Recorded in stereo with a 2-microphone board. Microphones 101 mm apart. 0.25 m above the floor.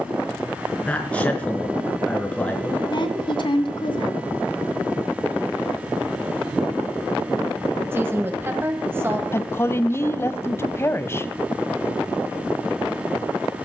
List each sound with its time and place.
0.9 s a man speaking: 15° left (ahead or behind), 4.5 m
2.9 s a woman speaking: 55° left (ahead or behind), 2.5 m
7.9 s a woman speaking: 25° right (ahead or behind), 1.7 m
9.3 s a woman speaking: 25° left (ahead or behind), 1.2 m